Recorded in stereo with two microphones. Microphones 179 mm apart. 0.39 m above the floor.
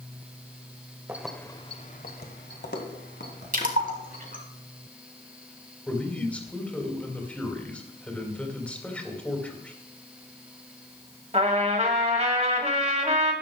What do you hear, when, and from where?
1.1 s keys jangling: 10° right (ahead or behind), 1.0 m; by 4.4 s 80° left, 4 m
3.5 s a splash: 50° right (ahead or behind), 1.9 m
5.9 s a man speaking: 5° left (ahead or behind), 2.5 m
11.3 s a trumpet: 40° right (ahead or behind), 1.8 m